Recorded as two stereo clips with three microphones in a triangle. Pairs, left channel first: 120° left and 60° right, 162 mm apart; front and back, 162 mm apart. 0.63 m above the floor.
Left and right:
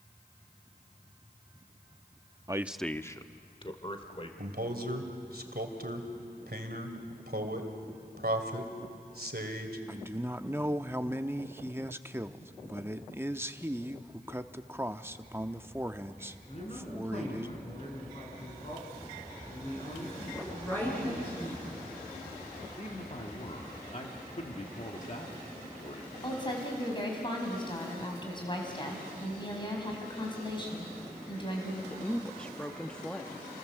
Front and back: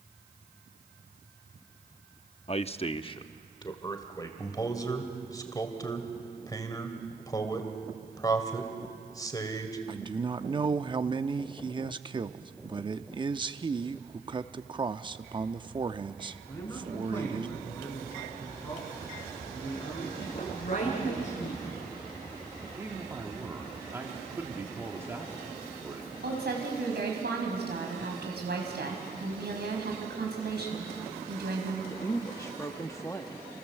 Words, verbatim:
Ice Station. To earthquake. Composer, sculptor, painter, poet, prophet, sage. I do not know how many he has killed, but it is he who cut the cross upon the foreheads, for it is... Right. Even if I were, I couldn't be told of that. Well, it says that he grew very fond of his daughter after his wife's death, and Iliad had the consolation in doing her English broken flame.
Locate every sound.
2.5 s a man speaking: 10° right, 0.6 m; by 4.3 s 70° left, 2 m
4.4 s a man speaking: 65° right, 2.5 m
9.9 s a man speaking: 130° right, 0.7 m
16.5 s a man speaking: 75° left, 6 m
20.3 s a woman speaking: 45° left, 8.5 m
22.8 s a man speaking: 110° left, 1.5 m
26.2 s a woman speaking: straight behind, 5 m
31.9 s a woman speaking: 45° left, 0.8 m